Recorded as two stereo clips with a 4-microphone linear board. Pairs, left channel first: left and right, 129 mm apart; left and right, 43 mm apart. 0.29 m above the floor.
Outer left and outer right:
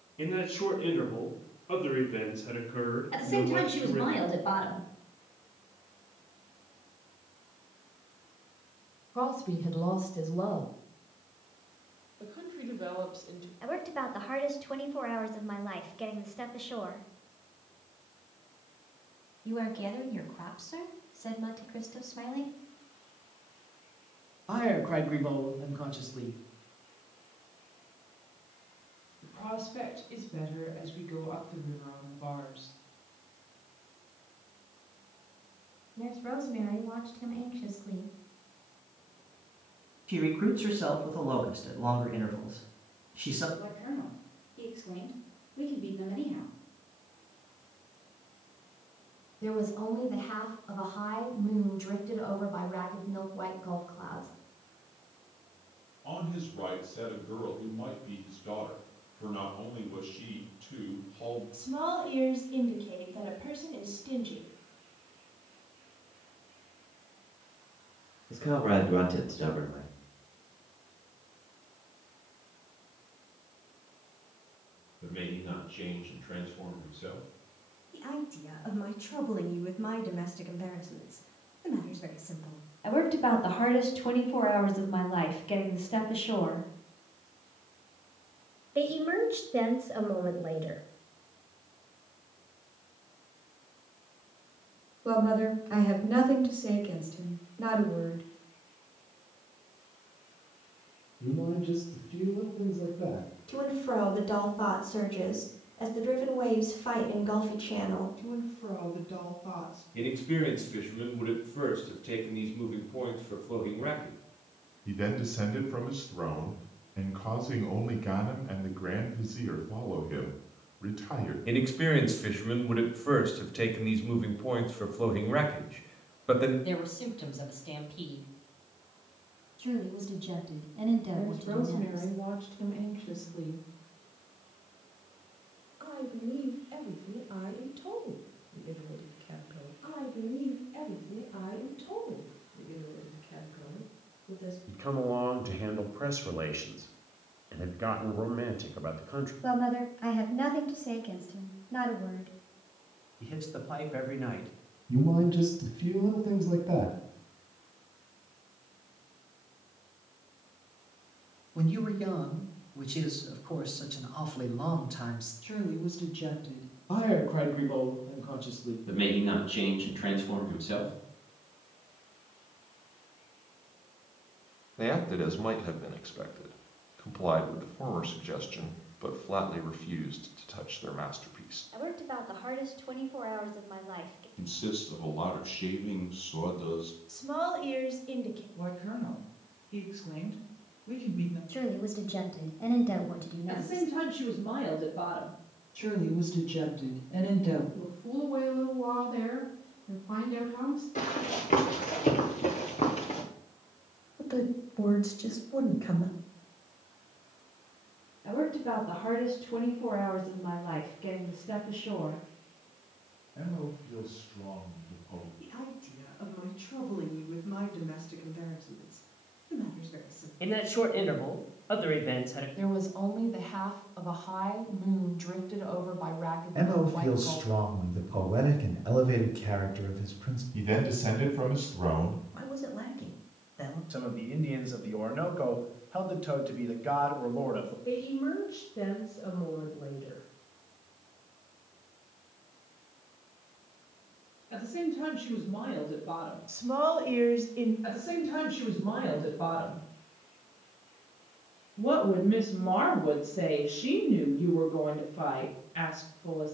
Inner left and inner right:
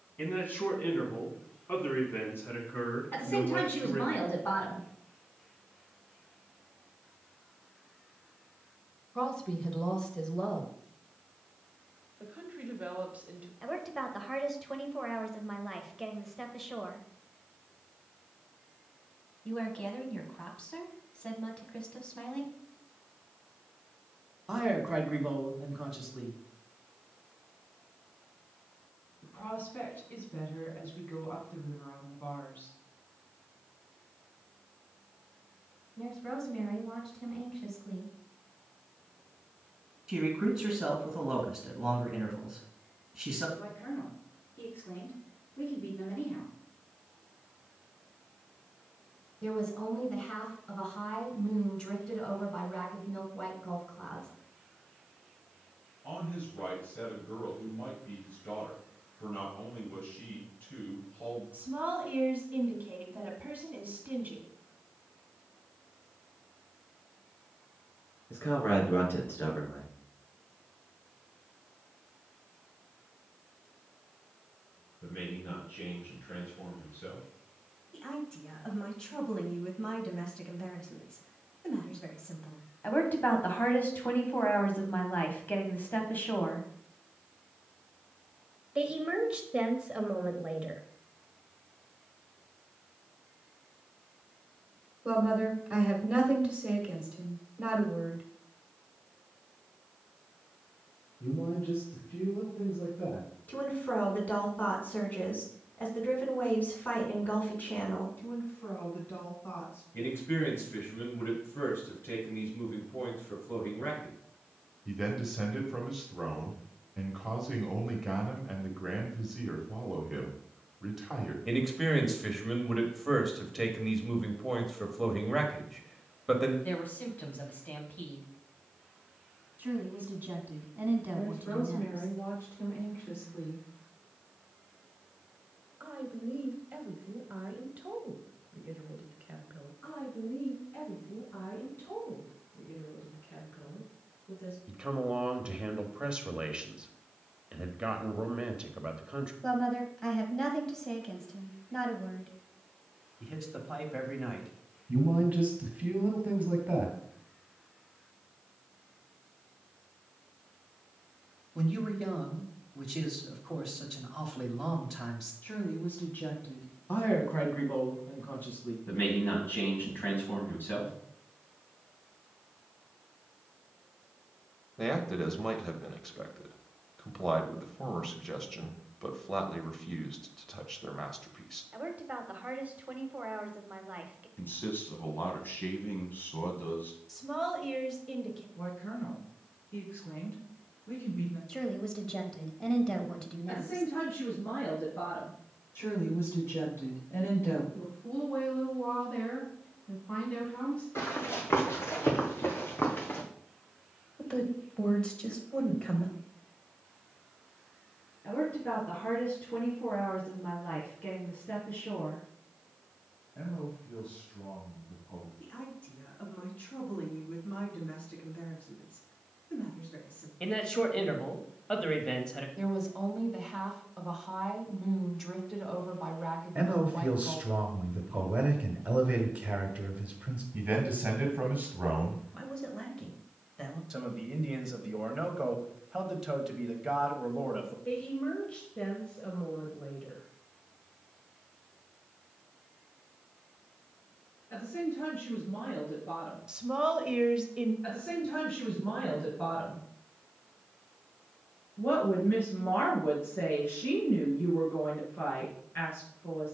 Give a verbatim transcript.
In that short interval, other events had occurred At the same that time, led she was to mild at bottom. Crosby had lost his love. The country develops into... I worked about the hardest twenty-four hours of my life getting the stuff ashore. You are gathering your crops, sir? Said Monte Cristo, smiling. Higher, cried Grimaud unconsciously. The prospect is better as we go up the river on the bars. Nurse Rosemary watched him anxiously. She recruits herself with a locust at longer intervals. She sub- What, Colonel? He exclaimed. We can beat them anyhow. There was only the half of a high moon drifted over by ragged milk-white gulf clouds. On his right sat a girl who might be his daughter, for not only was she, too, whole... Small ears indicate that a person is stingy. His comrade grunted stubbornly. But may he not change and transform himself? The idea of my troubling you with my domestic embarrassments. The matter's very simple. I worked about the hardest twenty-four hours of my life getting the stuff ashore. They emerged thence a moment later. Well, Mother, I have nothing to say against him. Not a word. You mind just a few little things like that? To and fro the dull thought surges, as the driven waves fight in gulfy channel. To and fro the dull thoughts. Inexperienced fishermen would at first have taken these moving points for floating wreckage. He then descended from his throne, and causing only Ganem and the Grand Vizier follow him, retired. Inexperienced fishermen would at first have taken these moving points for floating wreckage, but then... There were symptoms of a stampede. Shirley was dejected and endeavored to Rosemary watched him anxiously. I believe everything I am told, reiterated the caterpillar. I believe everything I am told, reiterated the caterpillar. With this, he'd come along to handle press relations and had gotten romantic about the country. Well, Mother, I have nothing to say against him. Not a word. He hits the pipe every night. You mind just a few little things like that? When you were young, which is, of course, such an awfully long time... Shirley was dejected. Higher, cried Grimaud unconsciously. But may he not change and transform himself? They acted as might have been expected, complied with the former suggestion, but flatly refused to touch their masterpiece. I worked about the hardest twenty-four hours of my life. It consists of a lot of shaving, sawdust... Small ears indicate... Why, Colonel, he exclaimed. We can beat them. Shirley was dejected and in doubt what to do next. At the same time, she was mild at bottom. Shirley was dejected and in doubt. We'll fool away a little while there and find out how... But the words just wouldn't come out. I worked about the hardest twenty-four hours of my life getting the stuff ashore. Emma feels strong, the poet. The idea of my troubling you with my domestic embarrassments. The matter's very simple. In that short interval, other events had... There was only the half of a high moon drifted over by ragged... Emma feels strongly the poetic and elevated character of his prince. He then descended from his throne. Why was it lacking? Emma? Some of the Indians of the Orinoco held the toad to be the god or lord of... They emerged thence a moment later. At the same time, she was mild at bottom. Small ears in... At the same time, she was mild at bottom. What would Miss Marwood say if she knew you were going to fight? Asked Felicity.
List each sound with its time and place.
0.2 s a man speaking: 45° left (ahead or behind), 2.5 m; by 4.1 s 70° left (ahead or behind), 3.5 m
3.1 s a woman speaking: 50° left (ahead or behind), 3 m
9.2 s a woman speaking: 20° left (ahead or behind), 1.2 m
12.2 s a woman speaking: 35° right (ahead or behind), 1.2 m
13.6 s a woman speaking: centre (ahead or behind), 1.1 m
19.4 s a woman speaking: 25° left (ahead or behind), 1.7 m
24.5 s a man speaking: 5° right (ahead or behind), 1.9 m
29.2 s a woman speaking: 50° left (ahead or behind), 2.5 m
36.0 s a woman speaking: 10° left (ahead or behind), 2.5 m
40.1 s a man speaking: 10° right (ahead or behind), 2 m
43.6 s a woman speaking: 65° left (ahead or behind), 2.5 m
49.4 s a woman speaking: 25° left (ahead or behind), 3 m
56.0 s a man speaking: 40° left (ahead or behind), 5 m
61.5 s a woman speaking: 40° right (ahead or behind), 2 m
68.3 s a man speaking: 65° left (ahead or behind), 3 m
75.0 s a man speaking: 75° left (ahead or behind), 4 m
77.9 s a woman speaking: 20° left (ahead or behind), 2 m
82.8 s a woman speaking: 50° left (ahead or behind), 1.4 m
88.8 s a woman speaking: 20° right (ahead or behind), 0.9 m
95.0 s a woman speaking: 15° right (ahead or behind), 1.4 m
101.2 s a man speaking: 55° left (ahead or behind), 3 m
103.5 s a woman speaking: 45° left (ahead or behind), 2.5 m
108.2 s a woman speaking: 60° left (ahead or behind), 3 m
109.9 s a man speaking: 75° left (ahead or behind), 5 m
114.8 s a man speaking: 5° right (ahead or behind), 1.5 m
121.5 s a man speaking: centre (ahead or behind), 1.1 m
126.6 s a man speaking: 45° left (ahead or behind), 1.7 m
129.6 s a woman speaking: 50° right (ahead or behind), 1.9 m
131.1 s a woman speaking: 70° left (ahead or behind), 4 m
135.8 s a woman speaking: 40° right (ahead or behind), 1.4 m
139.8 s a woman speaking: 65° left (ahead or behind), 3.5 m
144.7 s a man speaking: 25° right (ahead or behind), 1.0 m
149.4 s a woman speaking: 15° left (ahead or behind), 1.8 m
153.2 s a man speaking: 5° left (ahead or behind), 1.4 m
154.9 s a man speaking: 35° right (ahead or behind), 2.5 m
161.6 s a man speaking: 5° left (ahead or behind), 1.4 m
165.4 s a woman speaking: 45° left (ahead or behind), 1.7 m
166.9 s a man speaking: 50° left (ahead or behind), 1.9 m
168.9 s a man speaking: 55° left (ahead or behind), 2.5 m
174.8 s a man speaking: 10° left (ahead or behind), 1.1 m
181.7 s a woman speaking: 35° right (ahead or behind), 1.1 m
184.4 s a man speaking: 55° left (ahead or behind), 1.6 m
187.1 s a woman speaking: 5° left (ahead or behind), 1.3 m
188.6 s a woman speaking: 65° left (ahead or behind), 3.5 m
191.5 s a woman speaking: 20° left (ahead or behind), 1.2 m
193.5 s a woman speaking: 65° left (ahead or behind), 4 m
195.8 s a woman speaking: 75° left (ahead or behind), 5 m
197.7 s a woman speaking: 30° left (ahead or behind), 1.8 m
200.9 s running footsteps: 75° left (ahead or behind), 3 m; by 203.2 s 50° left (ahead or behind), 1.9 m
204.2 s a woman speaking: 25° left (ahead or behind), 1.4 m
208.2 s a woman speaking: 40° left (ahead or behind), 5 m
213.3 s a man speaking: 35° left (ahead or behind), 1.8 m
215.4 s a woman speaking: 40° left (ahead or behind), 3 m
220.4 s a man speaking: 20° left (ahead or behind), 1.3 m
222.6 s a woman speaking: 5° left (ahead or behind), 1.8 m
226.6 s a man speaking: 30° right (ahead or behind), 1.3 m
230.5 s a man speaking: 40° right (ahead or behind), 2.5 m
232.3 s a man speaking: 20° left (ahead or behind), 1.4 m
233.9 s a man speaking: 10° right (ahead or behind), 1.4 m
237.8 s a woman speaking: 25° left (ahead or behind), 1.3 m
244.5 s a woman speaking: 65° left (ahead or behind), 5 m
246.5 s a woman speaking: 20° right (ahead or behind), 0.9 m
247.8 s a woman speaking: 25° left (ahead or behind), 3 m
251.8 s a woman speaking: 60° left (ahead or behind), 4.5 m